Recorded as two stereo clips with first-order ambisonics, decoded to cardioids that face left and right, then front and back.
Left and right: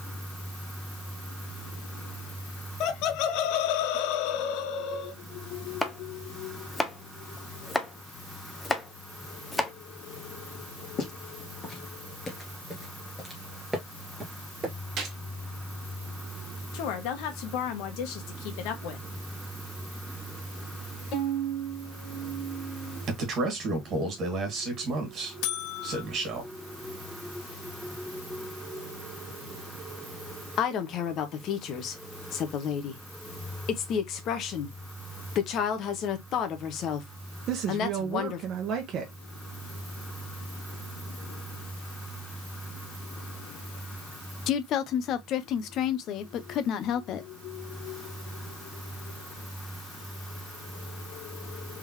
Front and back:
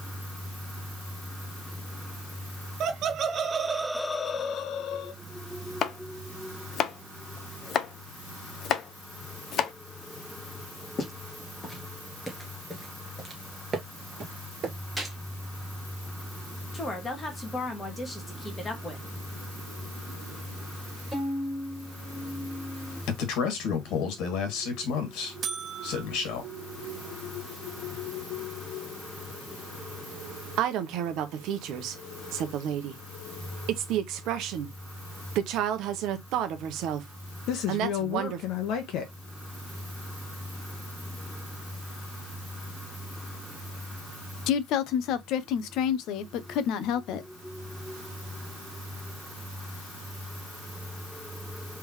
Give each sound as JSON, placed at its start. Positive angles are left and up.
{"t": 2.8, "sound": "laughter", "azimuth_deg": 130, "distance_m": 1.0}
{"t": 5.8, "sound": "chopping", "azimuth_deg": 15, "distance_m": 0.7}
{"t": 11.0, "sound": "footsteps", "azimuth_deg": 50, "distance_m": 1.8}
{"t": 15.0, "sound": "a gunshot", "azimuth_deg": -95, "distance_m": 1.4}
{"t": 16.7, "sound": "a woman speaking", "azimuth_deg": 75, "distance_m": 1.3}
{"t": 21.1, "sound": "a violin", "azimuth_deg": 95, "distance_m": 1.7}
{"t": 23.1, "sound": "a man speaking", "azimuth_deg": -35, "distance_m": 2.0}
{"t": 25.4, "sound": "a buzzer", "azimuth_deg": 115, "distance_m": 0.5}
{"t": 30.6, "sound": "a woman speaking", "azimuth_deg": 140, "distance_m": 1.0}
{"t": 37.5, "sound": "a woman speaking", "azimuth_deg": -40, "distance_m": 1.0}
{"t": 44.5, "sound": "a woman speaking", "azimuth_deg": 40, "distance_m": 0.6}